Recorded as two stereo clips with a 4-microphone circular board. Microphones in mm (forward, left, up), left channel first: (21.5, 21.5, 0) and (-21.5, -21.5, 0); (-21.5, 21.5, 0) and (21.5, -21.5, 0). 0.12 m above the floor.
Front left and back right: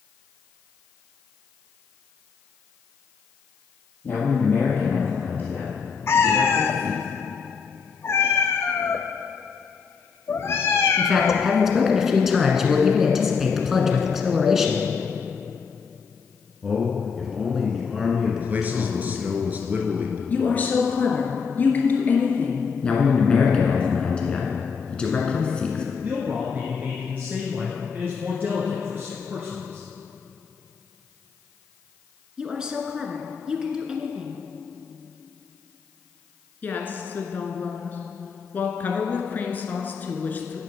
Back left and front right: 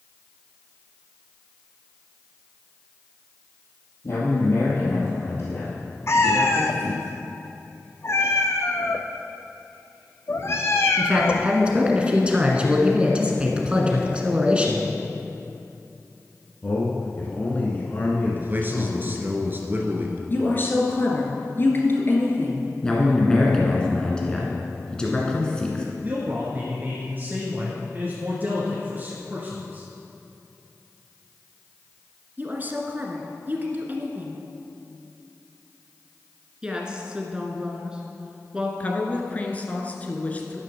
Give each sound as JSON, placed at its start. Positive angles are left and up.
{"t": 4.0, "sound": "a man speaking", "azimuth_deg": 105, "distance_m": 3.0}
{"t": 6.1, "sound": "a cat meowing", "azimuth_deg": 90, "distance_m": 1.0}
{"t": 11.0, "sound": "a man speaking", "azimuth_deg": -65, "distance_m": 1.3}
{"t": 16.6, "sound": "a man speaking", "azimuth_deg": 150, "distance_m": 1.3}
{"t": 18.2, "sound": "a man speaking", "azimuth_deg": -85, "distance_m": 1.5}
{"t": 20.3, "sound": "a woman speaking", "azimuth_deg": 95, "distance_m": 1.8}
{"t": 22.8, "sound": "a man speaking", "azimuth_deg": 85, "distance_m": 1.7}
{"t": 26.0, "sound": "a man speaking", "azimuth_deg": -90, "distance_m": 1.7}
{"t": 32.4, "sound": "a woman speaking", "azimuth_deg": -70, "distance_m": 1.3}
{"t": 36.6, "sound": "a woman speaking", "azimuth_deg": 20, "distance_m": 1.4}
{"t": 38.8, "sound": "a woman speaking", "azimuth_deg": 85, "distance_m": 1.3}